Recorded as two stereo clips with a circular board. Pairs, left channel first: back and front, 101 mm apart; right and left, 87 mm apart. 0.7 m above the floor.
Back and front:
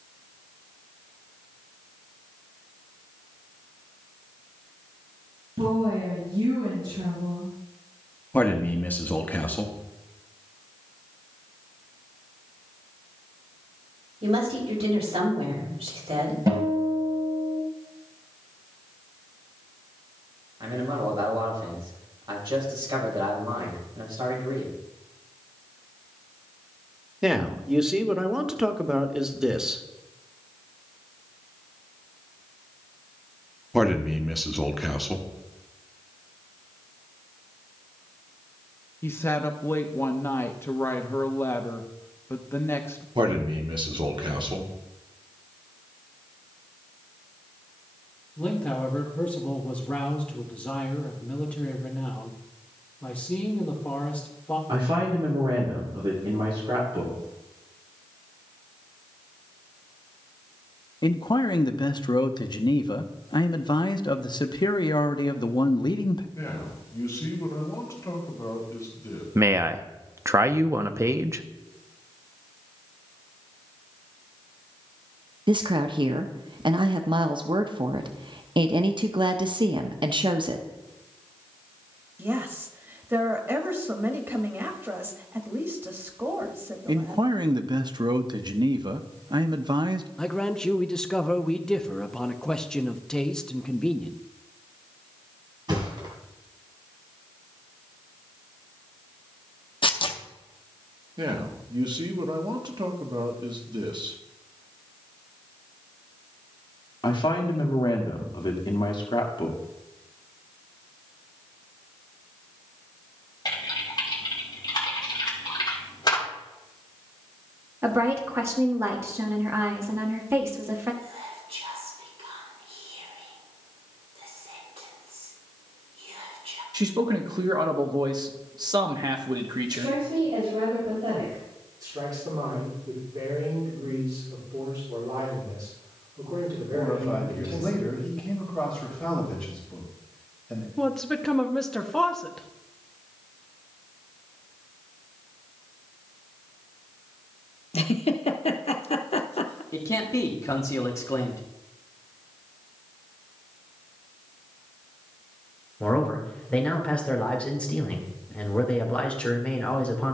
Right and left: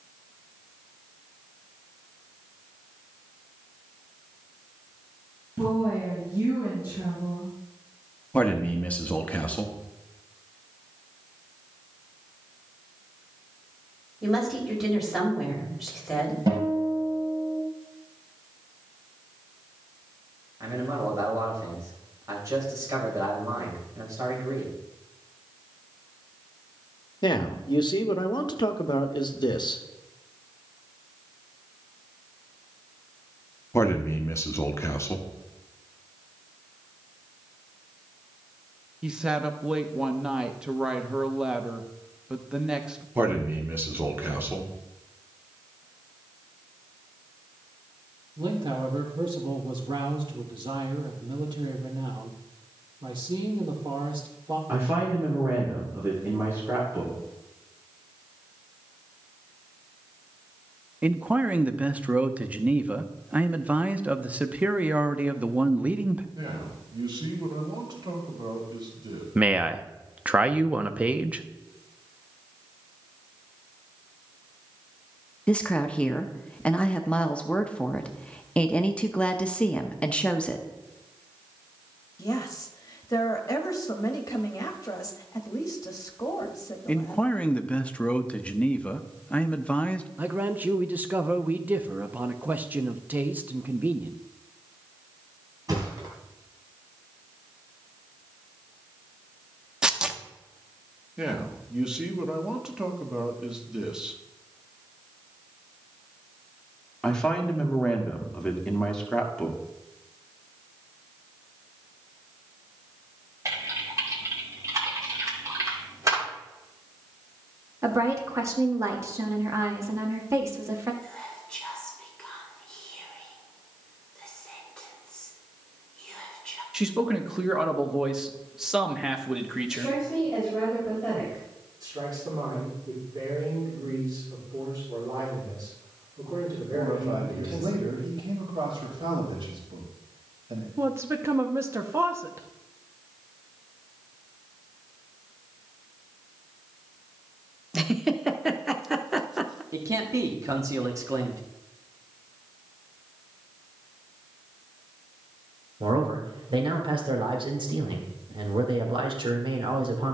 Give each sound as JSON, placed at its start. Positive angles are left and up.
{"t": 5.6, "sound": "a woman speaking", "azimuth_deg": 25, "distance_m": 4.5}
{"t": 8.3, "sound": "a man speaking", "azimuth_deg": -140, "distance_m": 1.1}
{"t": 14.2, "sound": "a woman speaking", "azimuth_deg": 5, "distance_m": 3.5}
{"t": 16.5, "sound": "a guitar", "azimuth_deg": 50, "distance_m": 5.5}
{"t": 20.6, "sound": "a man speaking", "azimuth_deg": 40, "distance_m": 4.0}
{"t": 27.2, "sound": "a man speaking", "azimuth_deg": -85, "distance_m": 0.9}
{"t": 33.7, "sound": "a man speaking", "azimuth_deg": -90, "distance_m": 1.0}
{"t": 39.0, "sound": "a woman speaking", "azimuth_deg": 160, "distance_m": 0.8}
{"t": 43.1, "sound": "a man speaking", "azimuth_deg": 30, "distance_m": 1.6}
{"t": 48.4, "sound": "a man speaking", "azimuth_deg": 105, "distance_m": 2.5}
{"t": 54.7, "sound": "a woman speaking", "azimuth_deg": 30, "distance_m": 2.5}
{"t": 61.0, "sound": "a man speaking", "azimuth_deg": 160, "distance_m": 0.6}
{"t": 66.3, "sound": "a man speaking", "azimuth_deg": 120, "distance_m": 3.0}
{"t": 69.3, "sound": "a man speaking", "azimuth_deg": 30, "distance_m": 0.6}
{"t": 75.5, "sound": "a woman speaking", "azimuth_deg": -15, "distance_m": 0.7}
{"t": 82.2, "sound": "a woman speaking", "azimuth_deg": -60, "distance_m": 1.4}
{"t": 86.9, "sound": "a man speaking", "azimuth_deg": -20, "distance_m": 0.6}
{"t": 90.2, "sound": "a man speaking", "azimuth_deg": 105, "distance_m": 0.6}
{"t": 95.7, "sound": "a thud", "azimuth_deg": 45, "distance_m": 2.5}
{"t": 99.8, "sound": "tearing paper", "azimuth_deg": 170, "distance_m": 0.7}
{"t": 101.2, "sound": "a man speaking", "azimuth_deg": 10, "distance_m": 1.3}
{"t": 107.0, "sound": "a woman speaking", "azimuth_deg": -170, "distance_m": 1.5}
{"t": 113.5, "sound": "typing on a keyboard", "azimuth_deg": 140, "distance_m": 2.0}
{"t": 117.8, "sound": "a woman speaking", "azimuth_deg": 55, "distance_m": 1.4}
{"t": 121.0, "sound": "whispering", "azimuth_deg": -10, "distance_m": 2.5}
{"t": 126.7, "sound": "a man speaking", "azimuth_deg": 10, "distance_m": 1.1}
{"t": 129.7, "sound": "a woman speaking", "azimuth_deg": -5, "distance_m": 4.5}
{"t": 131.8, "sound": "a man speaking", "azimuth_deg": 45, "distance_m": 5.5}
{"t": 136.7, "sound": "a man speaking", "azimuth_deg": 100, "distance_m": 4.0}
{"t": 140.8, "sound": "a woman speaking", "azimuth_deg": 100, "distance_m": 0.9}
{"t": 147.7, "sound": "a giggle", "azimuth_deg": 175, "distance_m": 0.7}
{"t": 149.7, "sound": "a man speaking", "azimuth_deg": 130, "distance_m": 1.4}
{"t": 155.8, "sound": "a man speaking", "azimuth_deg": 100, "distance_m": 1.9}